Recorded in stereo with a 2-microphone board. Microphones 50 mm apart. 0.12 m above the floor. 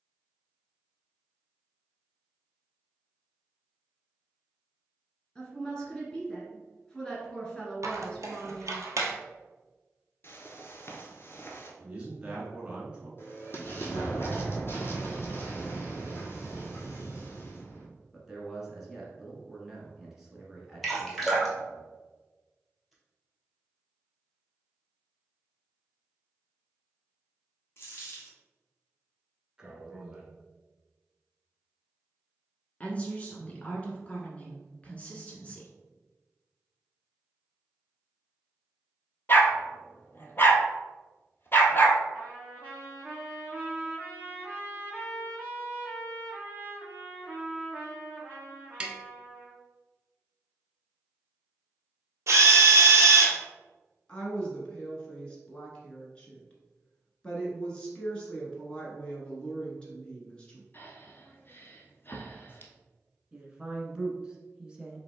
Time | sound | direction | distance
5.3 | a woman speaking | 15° left (ahead or behind) | 1.8 m
7.8 | a squeak | 65° right (ahead or behind) | 0.8 m
10.2 | a whoosh | 45° left (ahead or behind) | 0.8 m
11.8 | a man speaking | 20° right (ahead or behind) | 1.1 m
13.2 | an explosion | 45° left (ahead or behind) | 1.1 m
18.1 | a man speaking | 5° right (ahead or behind) | 1.4 m
20.8 | dripping | 5° right (ahead or behind) | 1.5 m
27.8 | a dropped coin | 50° left (ahead or behind) | 1.1 m
29.6 | a man speaking | 15° right (ahead or behind) | 1.1 m
32.8 | a woman speaking | 25° left (ahead or behind) | 1.1 m
39.3 | a dog barking | 40° left (ahead or behind) | 0.7 m
42.1 | a trumpet | 25° right (ahead or behind) | 1.5 m
48.8 | tapping | 20° right (ahead or behind) | 0.8 m
52.3 | a drill | 60° right (ahead or behind) | 1.0 m
54.1 | a woman speaking | 20° left (ahead or behind) | 1.3 m
60.7 | breathing | 40° left (ahead or behind) | 0.7 m
63.3 | a woman speaking | 15° right (ahead or behind) | 1.1 m